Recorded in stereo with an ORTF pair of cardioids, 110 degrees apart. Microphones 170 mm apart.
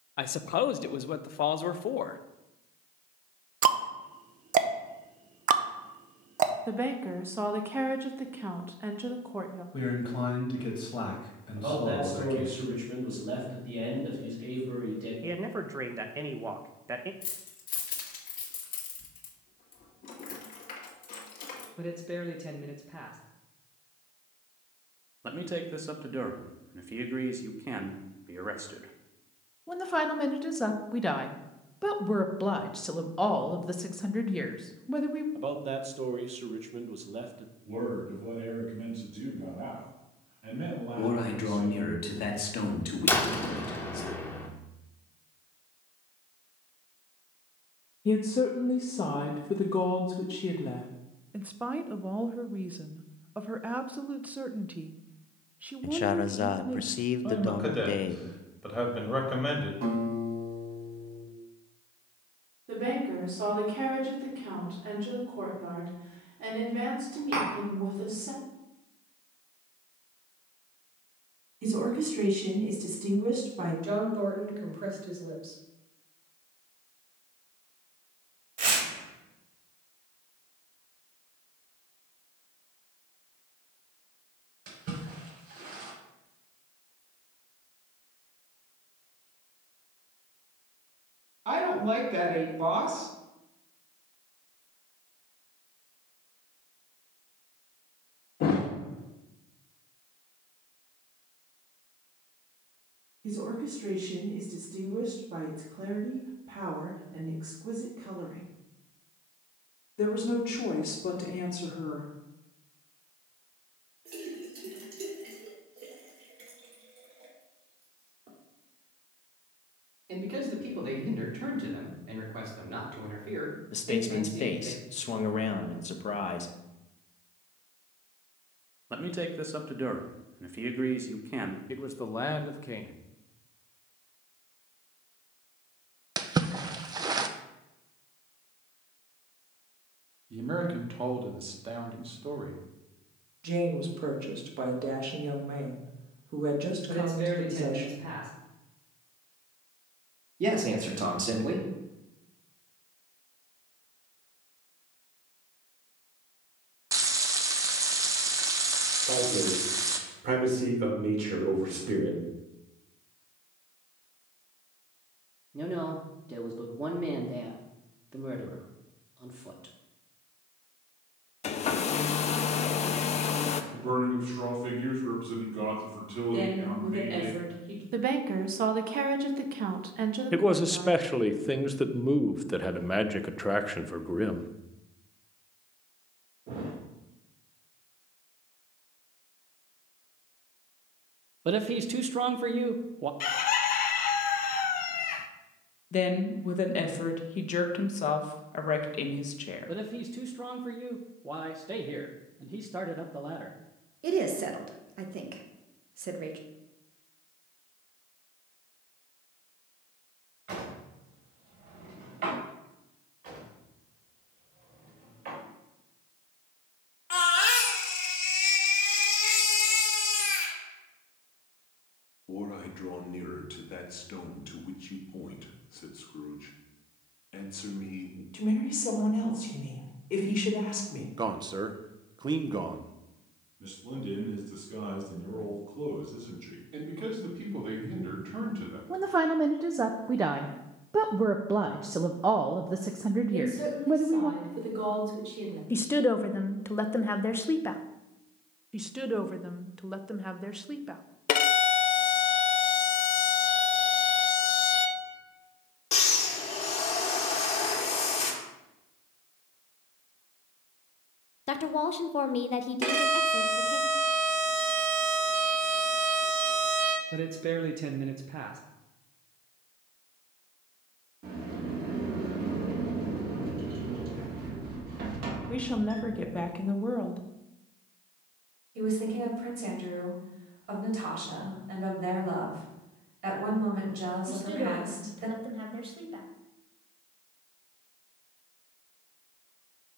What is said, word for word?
I supposed it was what the falls were for. The banker saw the carriage of the Count enter the courtyard. We are inclined to get slack and slow. That story of Sir Richmond was left at the end of his Avebury day. He had never dreamed that any walk, that it... But it's barely ten minutes past. Let me take this up to Durham, and if he agrees, you can be arrested. When the final minute is up, we die. But we're obliged to live all of the six hundred years, whether we... About that story, Sir Richmond was left at... Word of what Eric meant to do got out, and men allowed... Or I draw nearer to that stone to which it. He had certainly sighed for the gods which she had left. In spite of all her reason, of her absolute certainty, she wanted... Shahrazad perceived the dawn of day, but have been recommended... The banker saw the carriage of the Count enter the courtyard and advanced to meet him with a set. His orchestration is distinguished by... John Thornton compressed his lips. I don't like that ape, boss. His orchestration is distinguished by its clarity, power, and exquisite coloring. There was no choice but to answer her. And because the people they hinder turn to them and request them not to interfere... The statesman's face swung around in surprise. Let me take this up to Durham, and if he agrees, you can. It was the land of Canaan. The American told an astounding story. Jane was purchased by a dashing young man who had just but come into possession. Yes, answered Tom simply. Primacy of nature over spirit. No, no, there was but one man there, the murderer, on foot. The burning of straw figures representing God's fertility. Then, with an effort, he... The banker saw the carriage of the Count enter the... It was especially things that moved that had a magic attraction for Grimm. But if he's too strong for you, what? Then, with an effort, he jerked himself erect in his chair. But if he's too strong for you, why, stay here. And he started up the ladder. It is settled, I think, said Rachel. Or I draw nearer to that stone to which you point, said Scrooge. Answer me. To marry someone else, you mean, if he should ask me. Gone, sir. Clean gone. Miss Linden is disguised in your old clothes, isn't she? And because the people they hinder turn to them. When the final minute is up, we die. But we're obliged to live all of the six hundred years. Whether we want for the gods which he had left. He stood over them to let them have their sleep out. He stood over them to let them have their sleep out. Doctor Walsh informed me that he did it excellent for King. But it's barely ten minutes past. We shall never get back in the world. He was thinking of Prince Andrew, of Natasha, and of their love. At one moment jealous of the past, then let them have their sleep back.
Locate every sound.
0.2 s a man speaking: 60° left, 0.6 m
3.6 s ticking: 50° right, 0.8 m
6.7 s a woman speaking: 15° right, 1.0 m
9.7 s a man speaking: 30° left, 1.5 m
11.6 s a man speaking: 70° right, 4 m
15.2 s a man speaking: 20° right, 0.8 m
17.2 s keys jangling: 55° left, 1.5 m
21.8 s a man speaking: 5° right, 0.8 m
25.2 s a man speaking: 15° right, 1.0 m
29.7 s a woman speaking: straight ahead, 0.9 m
35.4 s a man speaking: 40° right, 0.9 m
37.6 s a man speaking: 50° right, 2.5 m
41.0 s a man speaking: 65° left, 1.6 m
43.1 s a door slam: 15° left, 1.2 m
48.0 s a woman speaking: 30° left, 1.0 m
51.3 s a woman speaking: 10° right, 0.6 m
55.8 s a man speaking: 55° left, 0.6 m
57.2 s a man speaking: straight ahead, 1.4 m
59.8 s a guitar: 65° right, 3.5 m
62.7 s a woman speaking: 70° right, 3.5 m
67.3 s tapping: 70° right, 3 m
71.6 s a woman speaking: 55° right, 3 m
73.8 s a woman speaking: 55° right, 2.5 m
78.6 s tearing paper: 50° right, 2.5 m
84.7 s a splash: 60° right, 3.5 m
91.5 s a woman speaking: 45° right, 2.5 m
98.4 s a thud: 70° left, 1.4 m
103.2 s a woman speaking: 55° right, 1.7 m
110.0 s a woman speaking: 65° left, 1.7 m
114.0 s a splash: 65° right, 3 m
120.1 s a man speaking: 70° right, 3 m
123.7 s a man speaking: 45° left, 1.0 m
128.9 s a man speaking: 15° right, 0.9 m
131.7 s a man speaking: 15° left, 0.7 m
136.2 s a splash: 25° right, 0.6 m
140.3 s a man speaking: 35° right, 1.4 m
143.4 s a woman speaking: 65° right, 1.7 m
146.9 s a man speaking: 60° right, 3.5 m
150.4 s a man speaking: 50° right, 1.8 m
156.9 s frying: 20° right, 0.8 m
159.0 s a man speaking: 65° right, 3 m
165.5 s a woman speaking: 20° right, 1.2 m
171.4 s a hair dryer: 40° left, 0.6 m
173.7 s a man speaking: 70° right, 3 m
176.3 s a woman speaking: 65° right, 3 m
177.9 s a woman speaking: 60° right, 1.0 m
180.3 s a man speaking: straight ahead, 0.6 m
186.5 s a thud: 70° right, 2 m
191.4 s a man speaking: 40° right, 0.7 m
193.2 s a bird: 60° left, 0.6 m
195.9 s a woman speaking: 45° left, 1.0 m
199.7 s a man speaking: 20° right, 0.7 m
204.0 s a woman speaking: 60° right, 1.2 m
210.5 s a drawer: 65° right, 3.5 m
213.2 s a drawer: 70° right, 3.5 m
217.1 s a baby crying: 60° left, 1.8 m
222.3 s a man speaking: 60° left, 1.5 m
228.3 s a woman speaking: 55° left, 1.8 m
231.2 s a man speaking: 25° right, 0.7 m
233.6 s a man speaking: 50° right, 2.5 m
236.7 s a man speaking: 70° right, 2.5 m
238.9 s a woman speaking: 20° right, 0.5 m
243.3 s a woman speaking: 70° right, 3 m
245.7 s a woman speaking: 15° left, 0.7 m
248.7 s a woman speaking: 5° right, 0.6 m
251.3 s a violin: 55° left, 0.6 m
255.9 s breathing: 40° left, 1.4 m
261.5 s a woman speaking: 40° left, 0.7 m
262.8 s a violin: 55° right, 1.4 m
267.1 s a man speaking: 65° right, 0.6 m
271.2 s a sliding door: 65° right, 1.8 m
275.5 s a woman speaking: 5° left, 1.1 m
278.8 s a woman speaking: 65° right, 3.5 m
284.3 s a woman speaking: 35° right, 1.8 m